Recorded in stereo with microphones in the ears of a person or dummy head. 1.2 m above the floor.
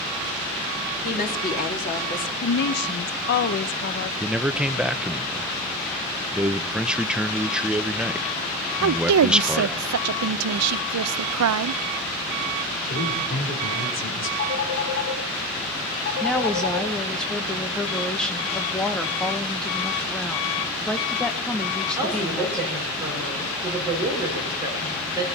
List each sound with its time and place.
1.0 s a woman speaking: 45° left (ahead or behind), 2.5 m
2.4 s a woman speaking: 50° left (ahead or behind), 0.7 m
4.2 s a man speaking: 5° right (ahead or behind), 0.6 m
8.8 s a woman speaking: 85° right, 0.6 m
12.9 s a man speaking: 40° left (ahead or behind), 4 m
14.4 s a phone ringing: 45° left (ahead or behind), 5 m
16.2 s a woman speaking: 5° left (ahead or behind), 1.2 m
22.0 s a woman speaking: 15° right (ahead or behind), 4.5 m